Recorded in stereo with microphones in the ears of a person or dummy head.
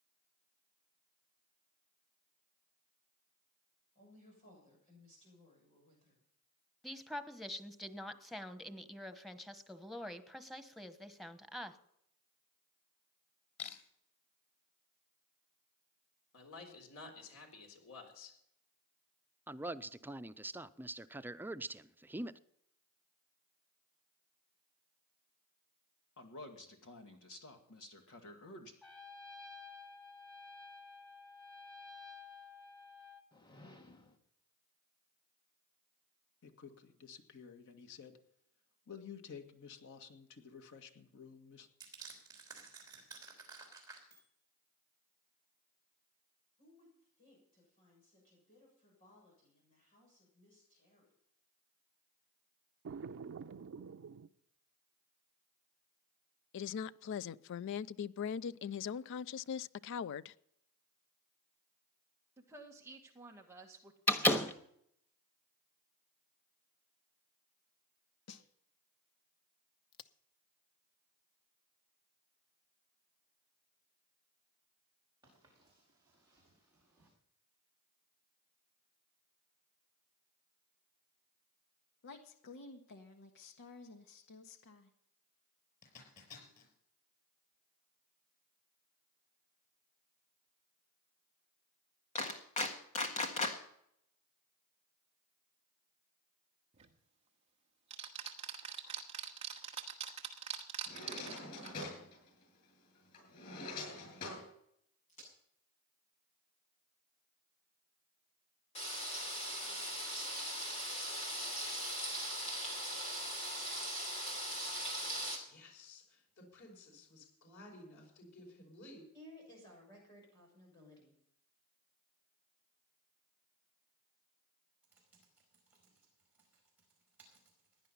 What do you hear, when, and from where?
4.0 s a woman speaking: 45° left (ahead or behind), 6.5 m; by 6.2 s 35° left (ahead or behind), 6.5 m
6.8 s a woman speaking: centre (ahead or behind), 1.0 m
13.6 s a camera shutter: 35° left (ahead or behind), 2.5 m
16.3 s a man speaking: 80° left, 4 m
19.5 s a man speaking: 15° right (ahead or behind), 0.5 m
26.2 s a man speaking: 70° left (ahead or behind), 2 m
28.8 s a trumpet: 10° left (ahead or behind), 1.3 m
33.3 s a whoosh: 25° left (ahead or behind), 1.2 m
36.4 s a man speaking: 70° left (ahead or behind), 1.8 m
41.8 s crushing: 20° right (ahead or behind), 3.5 m
44.1 s a bicycle bell: 15° left (ahead or behind), 4.5 m
46.6 s a woman speaking: 45° left (ahead or behind), 8 m
52.9 s a splash: 65° right (ahead or behind), 0.6 m
56.5 s a woman speaking: 65° left (ahead or behind), 0.5 m
62.4 s a woman speaking: 15° right (ahead or behind), 1.9 m
64.1 s a door slam: 10° left (ahead or behind), 1.2 m
68.3 s a snare drum: 80° left, 1.1 m
69.9 s a crack: 25° left (ahead or behind), 0.5 m
75.2 s footsteps: 20° right (ahead or behind), 5.5 m; by 77.1 s 10° right (ahead or behind), 6.5 m
82.0 s a woman speaking: 65° left (ahead or behind), 1.4 m
85.8 s a zipper: 50° left (ahead or behind), 5 m
92.2 s a clap: 35° left (ahead or behind), 1.6 m
96.7 s ticking: 35° right (ahead or behind), 1.3 m
100.9 s a drawer: 50° left (ahead or behind), 8.5 m
105.1 s a crack: 40° left (ahead or behind), 7.5 m
108.8 s frying: 35° left (ahead or behind), 3 m
115.5 s a woman speaking: 65° left (ahead or behind), 5 m
119.1 s a woman speaking: 20° left (ahead or behind), 6.5 m
124.8 s typing on a keyboard: 10° right (ahead or behind), 5 m